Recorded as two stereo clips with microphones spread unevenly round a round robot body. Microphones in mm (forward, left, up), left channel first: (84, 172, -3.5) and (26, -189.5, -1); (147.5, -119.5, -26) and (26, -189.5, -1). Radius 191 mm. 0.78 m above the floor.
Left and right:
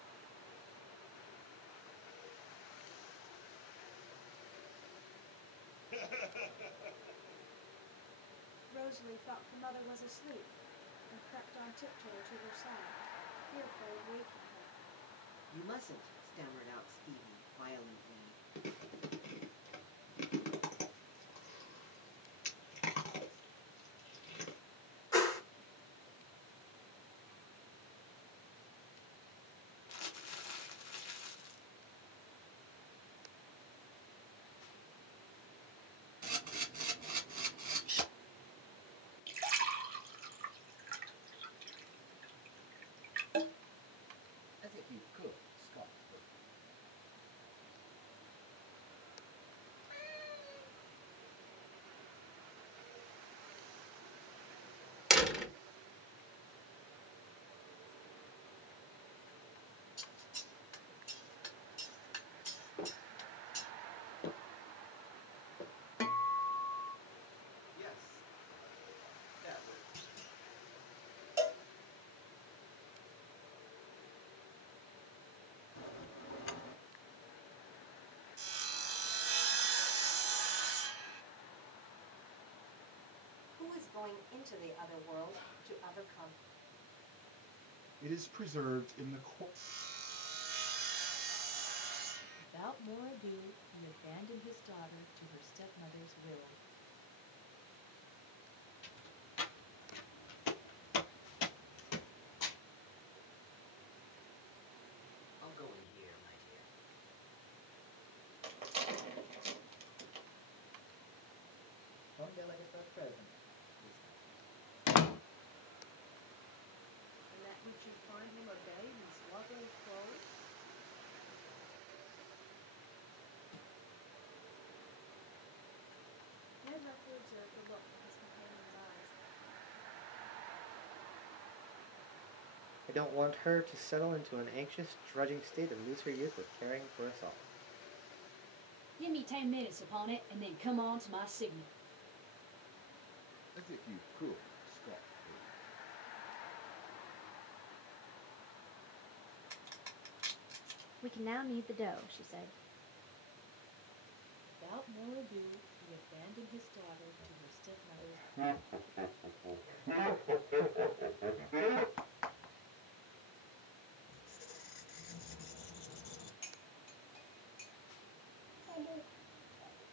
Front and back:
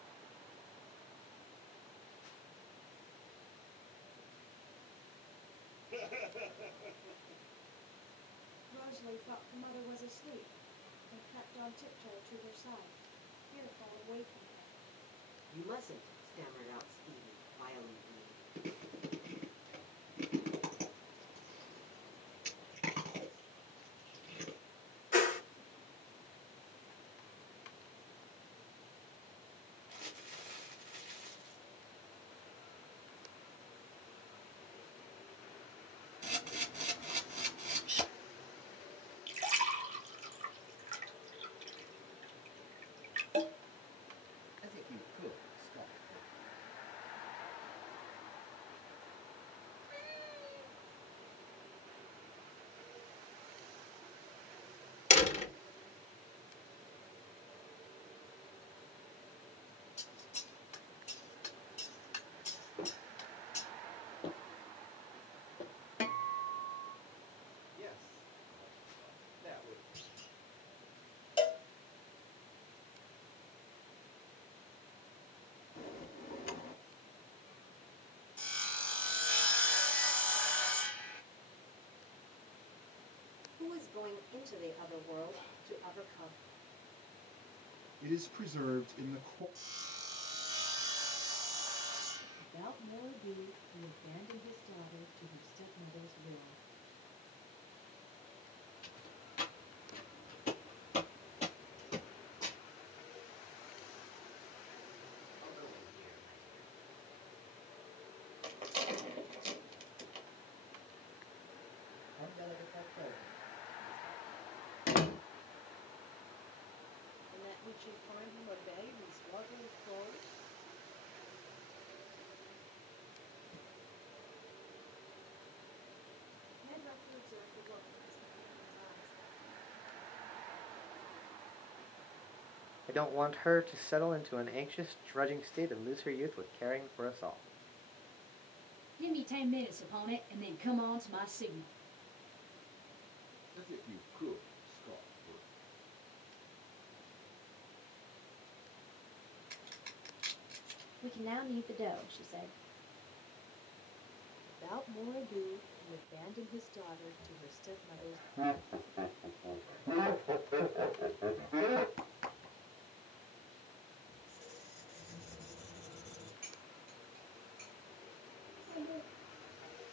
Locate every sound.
5.9 s laughter: 150° left, 0.8 m; by 7.4 s 105° left, 1.5 m
8.7 s a woman speaking: 140° left, 1.7 m
15.5 s a man speaking: 145° left, 1.2 m
18.6 s chewing: 155° left, 1.0 m
25.1 s a whoosh: straight ahead, 1.5 m
29.9 s crumpling: 135° left, 0.7 m
36.2 s a camera shutter: 155° right, 1.2 m
39.3 s a splash: 150° right, 0.8 m
44.6 s a man speaking: 125° right, 0.8 m
49.6 s a cat meowing: 155° left, 1.6 m
55.1 s a door slam: 10° right, 1.5 m
60.0 s scissors: straight ahead, 2.5 m
62.8 s footsteps: 155° left, 1.1 m; by 65.8 s 15° left, 1.2 m
66.0 s a guitar: straight ahead, 1.4 m
67.8 s a man speaking: 115° left, 2 m
69.9 s a clunk: 150° left, 1.7 m
71.4 s a cowbell: 15° right, 1.9 m
75.8 s a bell: 25° left, 1.4 m
78.4 s sawing: 50° right, 1.1 m
83.6 s a woman speaking: 170° left, 1.8 m
85.3 s whispering: 30° left, 0.7 m
88.0 s a man speaking: 165° right, 1.1 m
89.5 s sawing: 100° right, 1.0 m
92.4 s a woman speaking: 70° left, 1.1 m
98.8 s footsteps: 25° left, 1.6 m; by 102.6 s 115° left, 1.4 m
105.4 s a man speaking: 155° left, 1.7 m
108.4 s a rattle: 155° right, 1.0 m
112.2 s a man speaking: 160° left, 1.2 m
114.9 s a door slam: 35° left, 0.7 m
117.3 s a woman speaking: straight ahead, 1.4 m
123.5 s a snare drum: 125° left, 2.5 m
126.6 s a woman speaking: 145° left, 1.6 m
132.9 s a man speaking: 55° right, 0.6 m
139.0 s a woman speaking: 170° right, 1.0 m
143.6 s a man speaking: 140° left, 0.6 m
149.5 s a crack: straight behind, 0.8 m
151.0 s a woman speaking: straight behind, 0.6 m
154.5 s a woman speaking: 30° right, 1.2 m
157.2 s laughter: 120° right, 1.1 m
162.0 s a crack: 175° left, 1.8 m
164.1 s a squeak: 55° left, 0.7 m
166.4 s cutlery clinking: 155° left, 0.7 m
168.5 s a child speaking: 160° right, 0.9 m